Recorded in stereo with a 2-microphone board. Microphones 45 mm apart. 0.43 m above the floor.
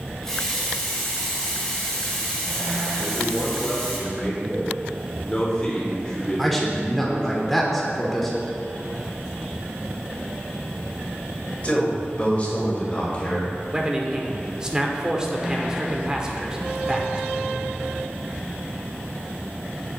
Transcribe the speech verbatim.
Actually, not like that, because still, though someone did not care. Weapon in hand, Snap forced the panic-stricken passengers back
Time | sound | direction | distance
0.2 | a running tap | 10° left (ahead or behind) | 1.4 m
3.0 | a man speaking | 20° left (ahead or behind) | 1.0 m
6.4 | a man speaking | 5° left (ahead or behind) | 1.1 m
11.6 | a man speaking | 35° left (ahead or behind) | 1.7 m
13.7 | a man speaking | 15° right (ahead or behind) | 0.8 m